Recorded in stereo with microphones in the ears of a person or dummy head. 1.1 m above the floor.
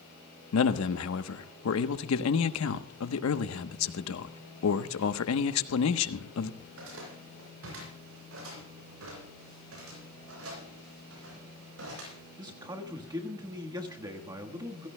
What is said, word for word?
None of them, however, were able to give any account of the early habits of the dog, or to offer any explanation of... This cottage was given to me yesterday by a little...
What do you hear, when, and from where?
0.5 s a man speaking: 70° left (ahead or behind), 1.0 m
6.6 s footsteps: 80° right, 6 m; by 12.3 s 85° right, 9 m
12.4 s a man speaking: 25° right (ahead or behind), 1.5 m